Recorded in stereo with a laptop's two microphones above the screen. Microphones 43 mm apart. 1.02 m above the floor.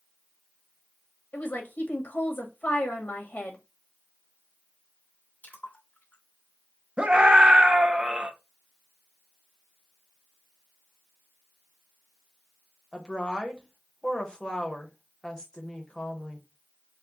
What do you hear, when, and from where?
1.3 s a woman speaking: 55° left (ahead or behind), 2 m
5.4 s a splash: 60° left (ahead or behind), 2 m
7.0 s a scream: 30° right (ahead or behind), 0.8 m
12.9 s a woman speaking: 15° left (ahead or behind), 1.2 m